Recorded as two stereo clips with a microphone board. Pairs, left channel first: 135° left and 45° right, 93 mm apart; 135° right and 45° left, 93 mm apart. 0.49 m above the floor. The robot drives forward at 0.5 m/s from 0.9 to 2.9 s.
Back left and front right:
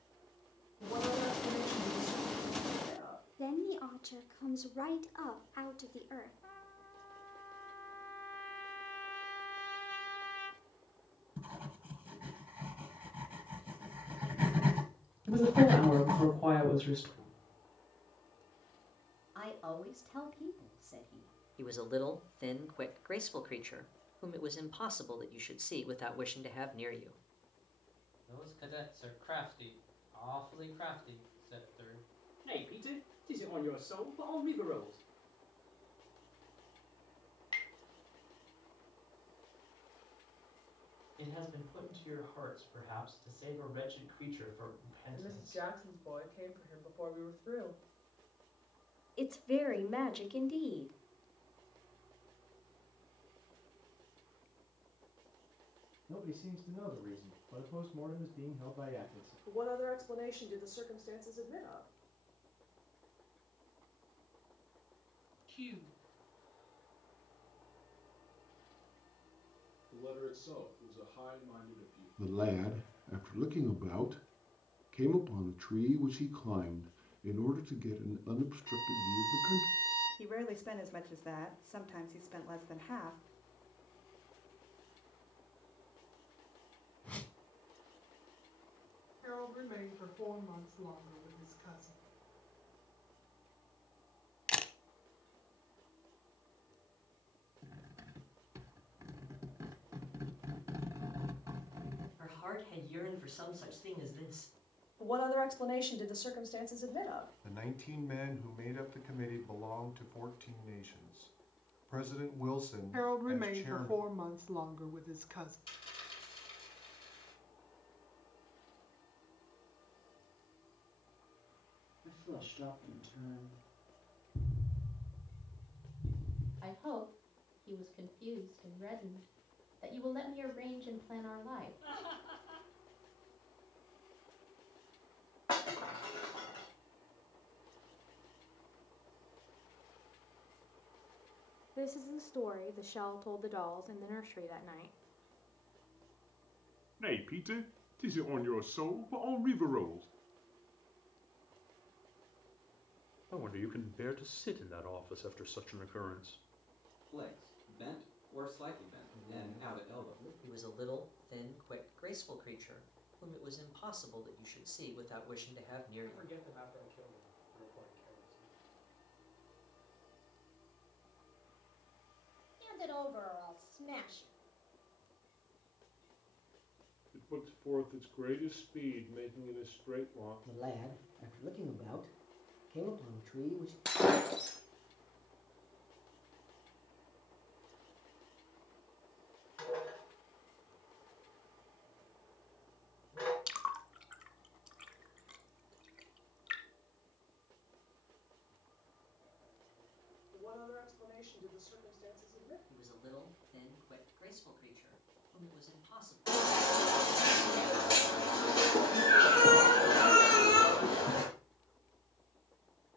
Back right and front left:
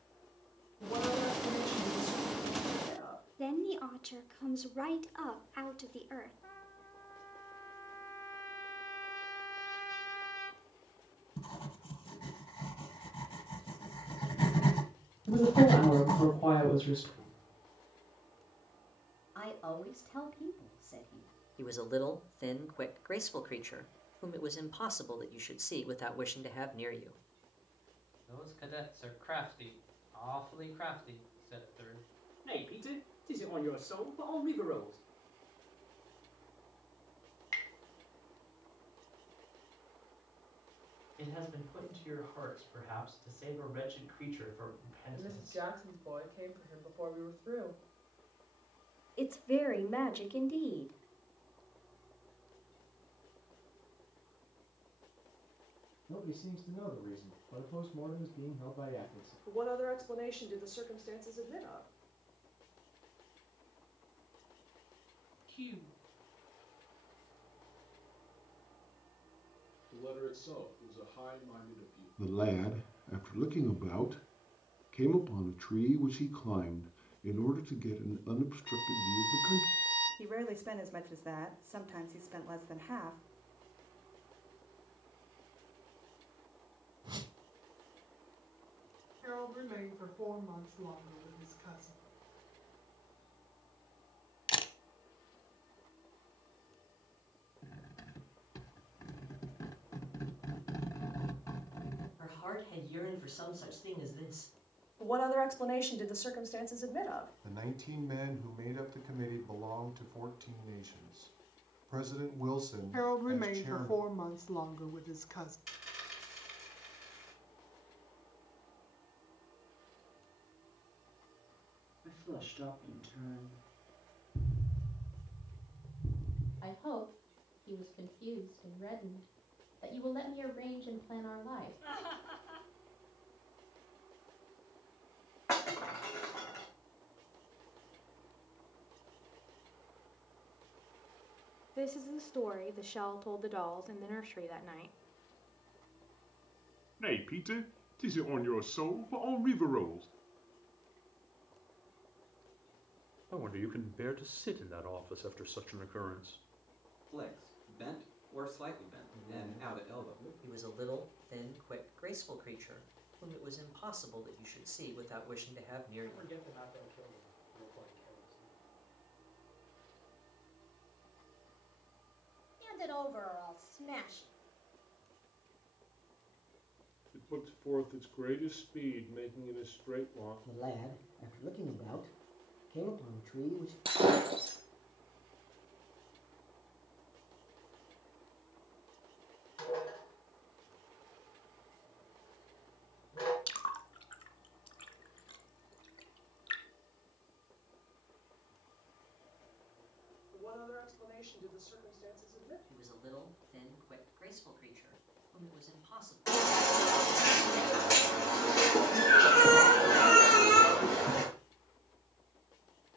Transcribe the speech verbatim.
What other dimensions? Then the archer comes right up out of the earth. It was a full hour before quiet was restored. I always tell people, said he. He was a little, thin, quick, graceful creature, whom it was impossible that you should see without wishing to have near you. Those cadets are crafty, awfully crafty, said a third. Hey, Peter, tis it on your soul, put on Riverrose. It has been put into your hearts, perhaps, to save a wretched creature from repentance. And Missus Jackson's boy came for him before we were through. It's very magic indeed. Nobody seems to know the reason, but a post-mortem is being held by Athens. What other explanation do the circumstances admit of? Q. The letter itself was a high-minded appeal. The lad, after looking about, came upon a tree which he climbed in order to get an unobstructed view of the country. He rarely spent as much as that. Sometimes he spent less than half. Harold remained for four months longer with his cousin. Her heart had yearned for some such thing as this. What other explanation did the circumstances admit of? The nineteen men who made up the committee belonged to fourteen nations. President Wilson, Harold remained for four months longer with his cousin. I flushed up in time. I hope, he was confused and reddened, that you will let me arrange and plan our life. This is the story the shell told the dolls in the nursery that night. Nay, Peter, tis it on your soul, but on Riverrose. I wonder you can bear to sit in that office after such an occurrence. Flex, bent or slightly bent, and out at elbow. He was a little, thin, quick, graceful creature, whom it was impossible that you should see without wishing to have near you. Forget the not their children, reported carelessly. Hand it over or I'll smash it. It puts forth its greatest speed, making it a straight walk. The lad, after looking about, came upon a tree which... What other explanation did the circumstances admit? He was a little, thin, quick, graceful creature, whom it was impossible...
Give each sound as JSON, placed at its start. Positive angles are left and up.
{"t": 0.8, "sound": "a woman speaking", "azimuth_deg": -175, "distance_m": 4.0}
{"t": 3.4, "sound": "a woman speaking", "azimuth_deg": 145, "distance_m": 1.0}
{"t": 6.4, "sound": "a trumpet", "azimuth_deg": -165, "distance_m": 1.2}
{"t": 11.4, "sound": "writing", "azimuth_deg": -115, "distance_m": 0.9}
{"t": 15.3, "sound": "a woman speaking", "azimuth_deg": -145, "distance_m": 3.0}
{"t": 17.2, "sound": "a cupboard door", "azimuth_deg": 120, "distance_m": 6.5}
{"t": 19.4, "sound": "a woman speaking", "azimuth_deg": -135, "distance_m": 1.0}
{"t": 21.6, "sound": "a man speaking", "azimuth_deg": -155, "distance_m": 0.7}
{"t": 28.3, "sound": "a man speaking", "azimuth_deg": 160, "distance_m": 3.5}
{"t": 32.5, "sound": "a man speaking", "azimuth_deg": 165, "distance_m": 7.0}
{"t": 37.5, "sound": "tapping", "azimuth_deg": 170, "distance_m": 2.5}
{"t": 41.2, "sound": "a man speaking", "azimuth_deg": 120, "distance_m": 7.5}
{"t": 45.1, "sound": "a woman speaking", "azimuth_deg": 95, "distance_m": 3.0}
{"t": 49.2, "sound": "a woman speaking", "azimuth_deg": -145, "distance_m": 1.0}
{"t": 56.1, "sound": "a man speaking", "azimuth_deg": -115, "distance_m": 3.5}
{"t": 59.5, "sound": "a woman speaking", "azimuth_deg": 145, "distance_m": 1.6}
{"t": 65.5, "sound": "a woman speaking", "azimuth_deg": -140, "distance_m": 2.5}
{"t": 69.9, "sound": "a man speaking", "azimuth_deg": 180, "distance_m": 5.5}
{"t": 72.2, "sound": "a man speaking", "azimuth_deg": -95, "distance_m": 1.0}
{"t": 78.7, "sound": "a violin", "azimuth_deg": -170, "distance_m": 5.5}
{"t": 80.2, "sound": "a woman speaking", "azimuth_deg": 80, "distance_m": 0.8}
{"t": 87.0, "sound": "a whoosh", "azimuth_deg": 65, "distance_m": 0.6}
{"t": 89.2, "sound": "a woman speaking", "azimuth_deg": 105, "distance_m": 4.5}
{"t": 94.5, "sound": "a camera shutter", "azimuth_deg": -145, "distance_m": 0.6}
{"t": 97.6, "sound": "cutlery clinking", "azimuth_deg": -95, "distance_m": 0.6}
{"t": 102.2, "sound": "a man speaking", "azimuth_deg": -150, "distance_m": 4.5}
{"t": 105.0, "sound": "a woman speaking", "azimuth_deg": 165, "distance_m": 1.8}
{"t": 107.4, "sound": "a man speaking", "azimuth_deg": 65, "distance_m": 1.4}
{"t": 112.9, "sound": "a woman speaking", "azimuth_deg": -105, "distance_m": 0.9}
{"t": 115.7, "sound": "a dropped coin", "azimuth_deg": 130, "distance_m": 7.0}
{"t": 122.0, "sound": "a woman speaking", "azimuth_deg": 135, "distance_m": 6.5}
{"t": 124.3, "sound": "an explosion", "azimuth_deg": 180, "distance_m": 1.5}
{"t": 126.6, "sound": "a woman speaking", "azimuth_deg": -130, "distance_m": 1.6}
{"t": 131.8, "sound": "laughter", "azimuth_deg": 165, "distance_m": 2.5}
{"t": 135.5, "sound": "breaking glass", "azimuth_deg": 170, "distance_m": 5.0}
{"t": 141.8, "sound": "a woman speaking", "azimuth_deg": 150, "distance_m": 0.7}
{"t": 147.0, "sound": "a man speaking", "azimuth_deg": -80, "distance_m": 0.9}
{"t": 153.3, "sound": "a man speaking", "azimuth_deg": 85, "distance_m": 0.7}
{"t": 157.1, "sound": "a man speaking", "azimuth_deg": 135, "distance_m": 5.5}
{"t": 159.1, "sound": "a man speaking", "azimuth_deg": 180, "distance_m": 2.5}
{"t": 160.4, "sound": "a man speaking", "azimuth_deg": 100, "distance_m": 1.9}
{"t": 166.1, "sound": "a man speaking", "azimuth_deg": -170, "distance_m": 3.5}
{"t": 172.6, "sound": "a woman speaking", "azimuth_deg": 170, "distance_m": 2.0}
{"t": 177.1, "sound": "a man speaking", "azimuth_deg": -170, "distance_m": 1.0}
{"t": 180.4, "sound": "a man speaking", "azimuth_deg": -135, "distance_m": 1.2}
{"t": 183.8, "sound": "breaking glass", "azimuth_deg": 55, "distance_m": 2.0}
{"t": 189.6, "sound": "dishes clattering", "azimuth_deg": -155, "distance_m": 3.5}
{"t": 193.5, "sound": "a splash", "azimuth_deg": -125, "distance_m": 1.0}
{"t": 200.3, "sound": "a woman speaking", "azimuth_deg": 180, "distance_m": 8.0}
{"t": 202.7, "sound": "a man speaking", "azimuth_deg": 125, "distance_m": 5.0}
{"t": 206.3, "sound": "a baby crying", "azimuth_deg": 175, "distance_m": 6.0}